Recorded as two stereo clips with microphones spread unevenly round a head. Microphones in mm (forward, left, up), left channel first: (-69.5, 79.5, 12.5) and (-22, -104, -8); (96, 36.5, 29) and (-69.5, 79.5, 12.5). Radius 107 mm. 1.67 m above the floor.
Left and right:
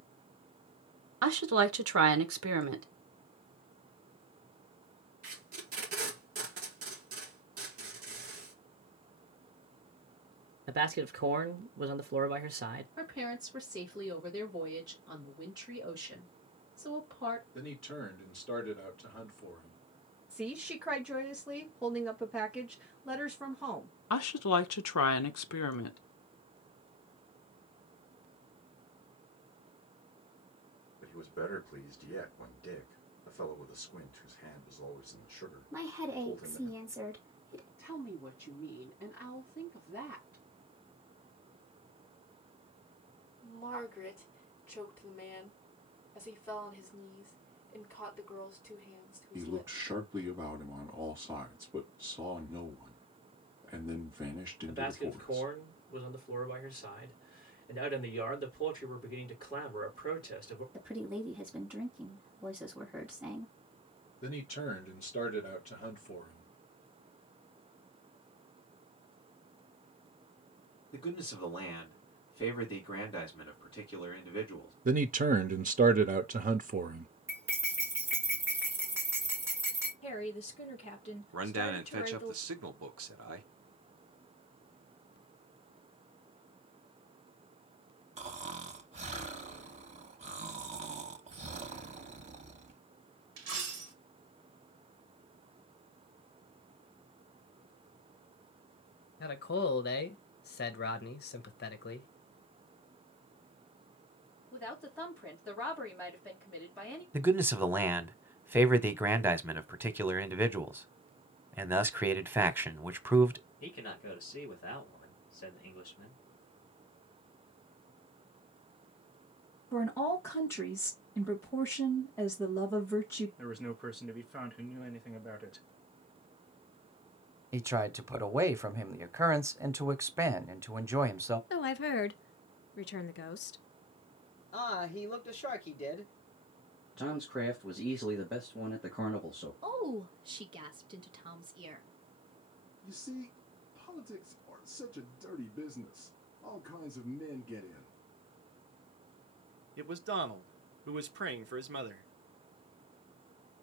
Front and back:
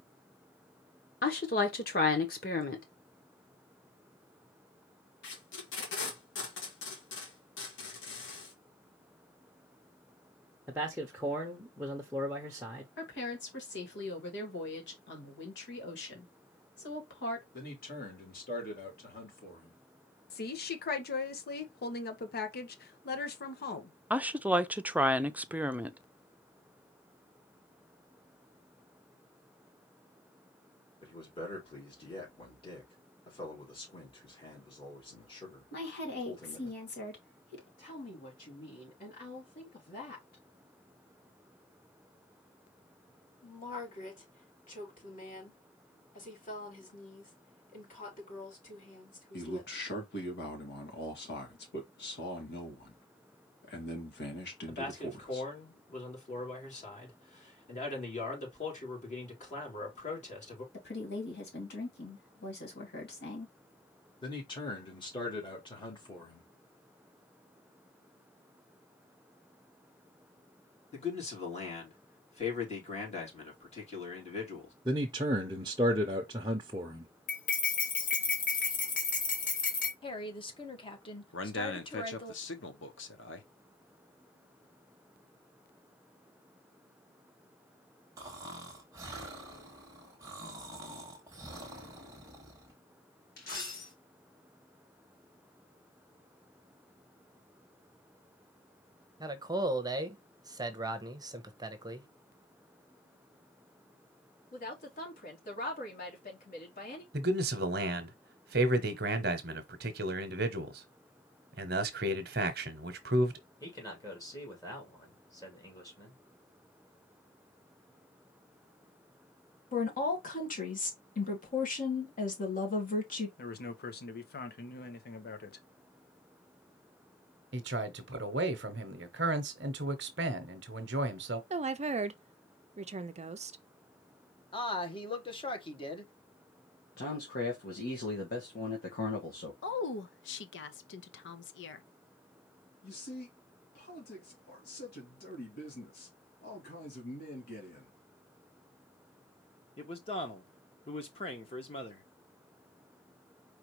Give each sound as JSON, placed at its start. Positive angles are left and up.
{"t": 1.2, "sound": "a woman speaking", "azimuth_deg": -60, "distance_m": 1.0}
{"t": 5.2, "sound": "tape being pulled", "azimuth_deg": -20, "distance_m": 2.0}
{"t": 10.7, "sound": "a man speaking", "azimuth_deg": -110, "distance_m": 0.6}
{"t": 13.0, "sound": "a woman speaking", "azimuth_deg": 0, "distance_m": 2.5}
{"t": 17.5, "sound": "a man speaking", "azimuth_deg": 20, "distance_m": 3.0}
{"t": 20.3, "sound": "a woman speaking", "azimuth_deg": 10, "distance_m": 1.2}
{"t": 24.1, "sound": "a woman speaking", "azimuth_deg": 85, "distance_m": 0.7}
{"t": 31.0, "sound": "a man speaking", "azimuth_deg": 40, "distance_m": 3.5}
{"t": 35.7, "sound": "a woman speaking", "azimuth_deg": 5, "distance_m": 2.5}
{"t": 37.8, "sound": "a woman speaking", "azimuth_deg": 25, "distance_m": 3.0}
{"t": 43.4, "sound": "a woman speaking", "azimuth_deg": 25, "distance_m": 4.0}
{"t": 49.3, "sound": "a man speaking", "azimuth_deg": 5, "distance_m": 2.5}
{"t": 54.7, "sound": "a man speaking", "azimuth_deg": 35, "distance_m": 4.0}
{"t": 60.7, "sound": "a woman speaking", "azimuth_deg": 5, "distance_m": 3.0}
{"t": 64.2, "sound": "a man speaking", "azimuth_deg": 45, "distance_m": 2.5}
{"t": 70.9, "sound": "a man speaking", "azimuth_deg": 35, "distance_m": 3.5}
{"t": 74.8, "sound": "a man speaking", "azimuth_deg": -120, "distance_m": 0.6}
{"t": 77.3, "sound": "cutlery clinking", "azimuth_deg": 5, "distance_m": 1.4}
{"t": 80.0, "sound": "a woman speaking", "azimuth_deg": 45, "distance_m": 1.6}
{"t": 81.3, "sound": "a man speaking", "azimuth_deg": -45, "distance_m": 0.9}
{"t": 88.2, "sound": "snoring", "azimuth_deg": -120, "distance_m": 1.1}
{"t": 93.4, "sound": "a dropped coin", "azimuth_deg": -45, "distance_m": 1.8}
{"t": 99.2, "sound": "a man speaking", "azimuth_deg": 95, "distance_m": 1.0}
{"t": 104.5, "sound": "a woman speaking", "azimuth_deg": 25, "distance_m": 3.0}
{"t": 107.1, "sound": "a man speaking", "azimuth_deg": -155, "distance_m": 0.9}
{"t": 113.6, "sound": "a man speaking", "azimuth_deg": 55, "distance_m": 2.5}
{"t": 119.7, "sound": "a woman speaking", "azimuth_deg": 25, "distance_m": 2.5}
{"t": 123.4, "sound": "a man speaking", "azimuth_deg": 15, "distance_m": 1.2}
{"t": 127.5, "sound": "a man speaking", "azimuth_deg": -150, "distance_m": 0.8}
{"t": 131.5, "sound": "a woman speaking", "azimuth_deg": 115, "distance_m": 0.6}
{"t": 134.5, "sound": "a man speaking", "azimuth_deg": 45, "distance_m": 1.5}
{"t": 137.0, "sound": "a man speaking", "azimuth_deg": 15, "distance_m": 1.7}
{"t": 139.6, "sound": "a woman speaking", "azimuth_deg": -5, "distance_m": 0.9}
{"t": 142.8, "sound": "a man speaking", "azimuth_deg": 10, "distance_m": 2.5}
{"t": 149.8, "sound": "a man speaking", "azimuth_deg": -65, "distance_m": 0.9}